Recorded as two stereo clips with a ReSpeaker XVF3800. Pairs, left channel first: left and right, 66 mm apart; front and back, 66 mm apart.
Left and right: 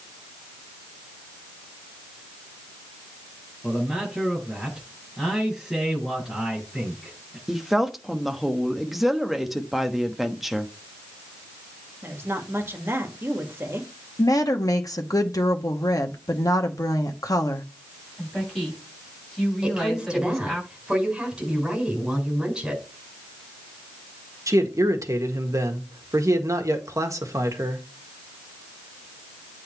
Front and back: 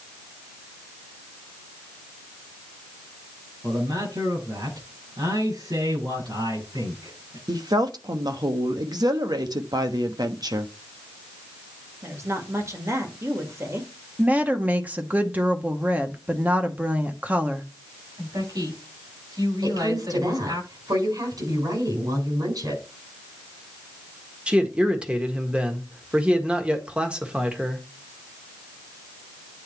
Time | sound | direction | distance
3.6 | a man speaking | 175° right | 6.5 m
7.5 | a woman speaking | 175° right | 1.1 m
12.0 | a woman speaking | 140° right | 1.9 m
14.2 | a woman speaking | 115° left | 1.1 m
18.2 | a woman speaking | 175° left | 6.5 m
19.6 | a woman speaking | 170° right | 4 m
24.5 | a man speaking | 105° right | 1.6 m